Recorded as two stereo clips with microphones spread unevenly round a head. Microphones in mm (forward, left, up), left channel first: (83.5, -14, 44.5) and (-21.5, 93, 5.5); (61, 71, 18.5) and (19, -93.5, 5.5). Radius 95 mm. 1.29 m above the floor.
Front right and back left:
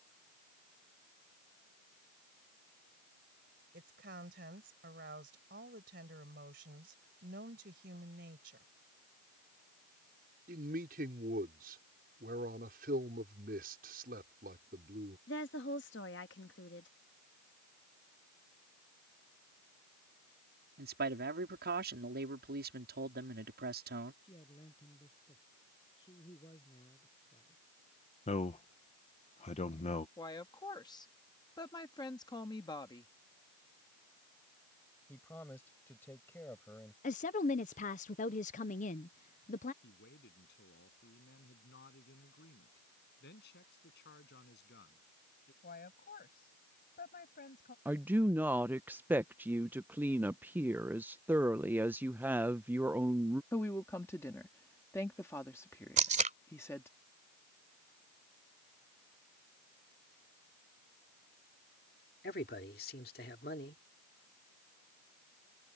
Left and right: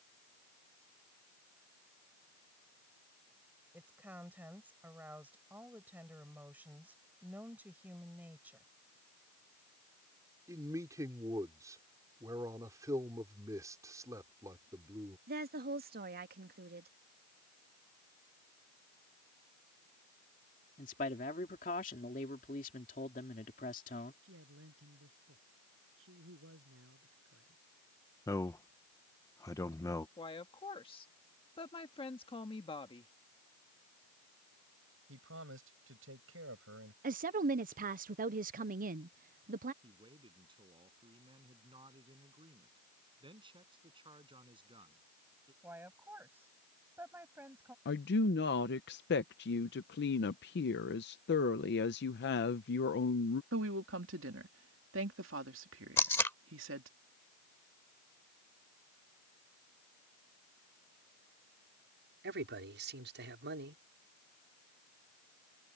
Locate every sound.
3.7 s a woman speaking: 175° left
10.5 s a man speaking: straight behind
15.3 s a woman speaking: 75° right
20.8 s a man speaking: 130° left
24.2 s a man speaking: 110° right
28.3 s a man speaking: 5° left
30.2 s a woman speaking: 15° left
35.1 s a man speaking: 125° right
37.0 s a woman speaking: 95° right
39.8 s a man speaking: 40° right
45.6 s a woman speaking: 25° right
47.9 s a woman speaking: 55° left
53.5 s a woman speaking: 125° right
56.0 s tape being pulled: 130° left
62.2 s a man speaking: 90° right